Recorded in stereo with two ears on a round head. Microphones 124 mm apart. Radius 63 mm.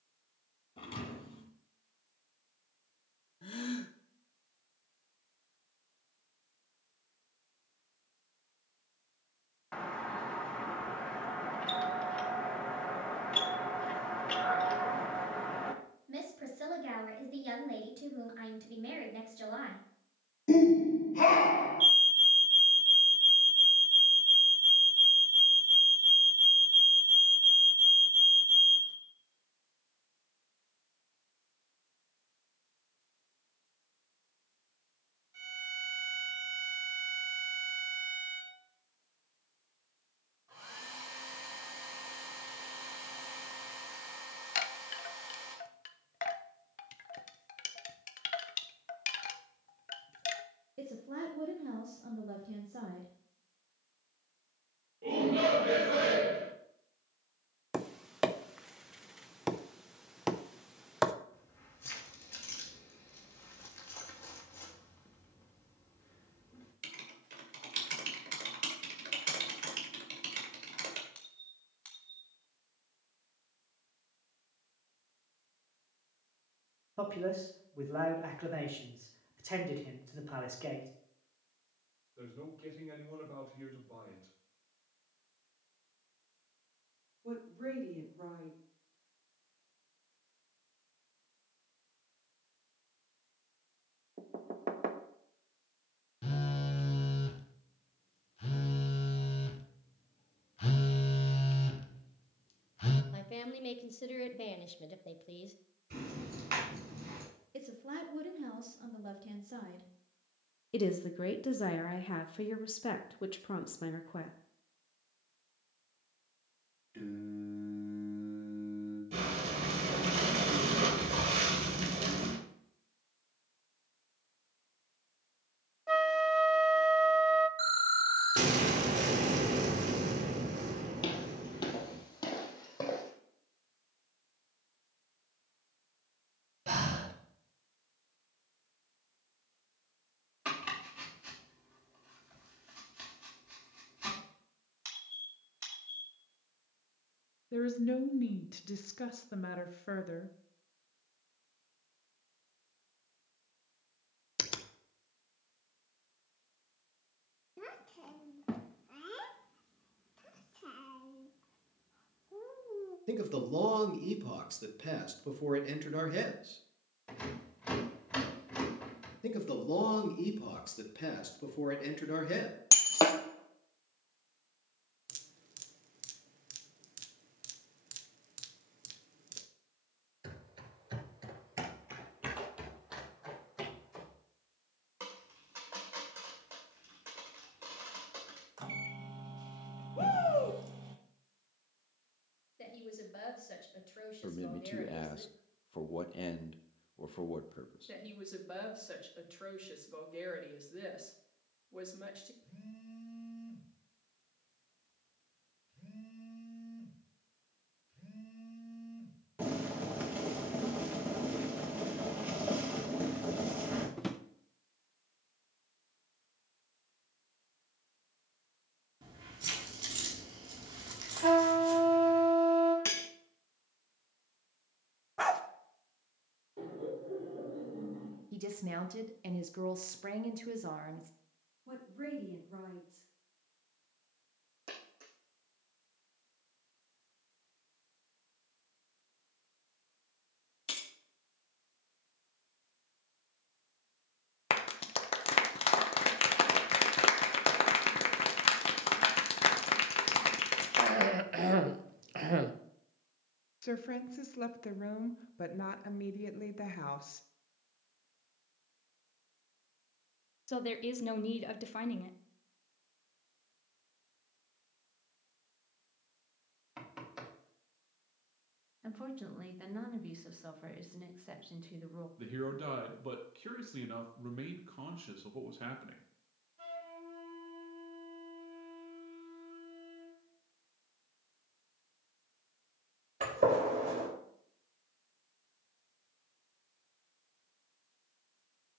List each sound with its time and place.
0.8 s a thud: 40° left (ahead or behind), 2 m
3.4 s a gasp: 40° left (ahead or behind), 0.7 m
9.7 s a doorbell: 10° left (ahead or behind), 1.2 m
16.1 s a woman speaking: 80° right, 3 m
20.5 s a shout: 65° left (ahead or behind), 1.3 m
21.8 s a fire alarm: 55° right (ahead or behind), 1.5 m
35.3 s a violin: 25° right (ahead or behind), 4 m
40.5 s a hair dryer: 20° right (ahead or behind), 4.5 m
44.5 s a chime: 60° left (ahead or behind), 0.7 m
50.8 s a woman speaking: 65° right (ahead or behind), 1.3 m
55.0 s a shout: 80° right, 2.5 m
57.7 s tapping: 5° right (ahead or behind), 0.6 m
61.3 s keys jangling: 15° left (ahead or behind), 1.5 m
66.8 s writing: 60° right (ahead or behind), 2.5 m
71.2 s a squeak: 10° left (ahead or behind), 1.9 m
77.0 s a man speaking: 20° right (ahead or behind), 3 m
82.2 s a man speaking: 25° right (ahead or behind), 6.5 m
87.2 s a woman speaking: 65° right (ahead or behind), 5 m
94.2 s knocking: 55° right (ahead or behind), 1.0 m
96.2 s a phone buzzing: 45° left (ahead or behind), 0.9 m
103.1 s a woman speaking: 45° left (ahead or behind), 0.8 m
105.9 s ticking: 80° right, 6 m
107.5 s a woman speaking: 65° right (ahead or behind), 2 m
110.7 s a woman speaking: 40° left (ahead or behind), 0.6 m
116.9 s singing: 20° right (ahead or behind), 3.5 m
119.1 s breathing: 55° right (ahead or behind), 2.5 m
125.9 s a flute: 5° right (ahead or behind), 0.5 m
127.6 s an explosion: 55° right (ahead or behind), 1.7 m
131.0 s footsteps: 35° left (ahead or behind), 2 m; by 133.1 s 25° left (ahead or behind), 3 m
136.7 s breathing: 50° right (ahead or behind), 1.4 m
140.4 s chopping: 10° right (ahead or behind), 3.5 m
144.8 s a squeak: 20° right (ahead or behind), 4.5 m
147.5 s a woman speaking: 75° left (ahead or behind), 0.7 m
154.4 s a finger snap: 40° left (ahead or behind), 0.7 m
157.6 s a child speaking: 5° left (ahead or behind), 0.6 m
163.1 s a man speaking: 60° right (ahead or behind), 1.5 m
167.1 s a rattle: 5° left (ahead or behind), 3 m
169.2 s a man speaking: 65° left (ahead or behind), 1.9 m
172.7 s breaking glass: 25° left (ahead or behind), 1.4 m
175.1 s dripping: 65° right (ahead or behind), 0.8 m
180.2 s running footsteps: 35° right (ahead or behind), 1.8 m; by 184.1 s centre (ahead or behind), 5 m
185.0 s a dropped coin: 15° right (ahead or behind), 3 m
188.6 s a microwave: 30° right (ahead or behind), 0.9 m
190.0 s a shout: 55° left (ahead or behind), 1.0 m
192.6 s a woman speaking: 75° left (ahead or behind), 2.5 m
194.2 s a man speaking: 40° left (ahead or behind), 0.8 m
197.9 s a woman speaking: 10° right (ahead or behind), 3 m
202.4 s a phone buzzing: 10° right (ahead or behind), 5 m
209.4 s boiling: 15° right (ahead or behind), 1.9 m
214.0 s a drawer: centre (ahead or behind), 0.6 m
219.0 s keys jangling: 30° right (ahead or behind), 1.9 m
221.2 s a trumpet: 45° right (ahead or behind), 2.5 m
222.8 s cutlery clinking: 20° left (ahead or behind), 0.8 m
225.2 s a dog barking: centre (ahead or behind), 1.0 m
226.6 s laughter: 50° right (ahead or behind), 4 m
228.3 s a woman speaking: 60° right (ahead or behind), 0.8 m
231.7 s a woman speaking: 60° right (ahead or behind), 4 m
234.7 s a dropped coin: 45° right (ahead or behind), 6.5 m
240.7 s keys jangling: 40° left (ahead or behind), 1.3 m
244.5 s a clap: 45° left (ahead or behind), 0.9 m
250.8 s a cough: 70° right (ahead or behind), 1.0 m
253.6 s a woman speaking: 75° left (ahead or behind), 0.7 m
260.5 s a woman speaking: 50° left (ahead or behind), 0.7 m
266.8 s knocking: 5° right (ahead or behind), 2 m
268.8 s a woman speaking: 10° right (ahead or behind), 1.6 m
272.2 s a man speaking: 45° right (ahead or behind), 1.1 m
276.6 s a flute: 50° right (ahead or behind), 4.5 m
283.2 s a gunshot: 60° right (ahead or behind), 3.5 m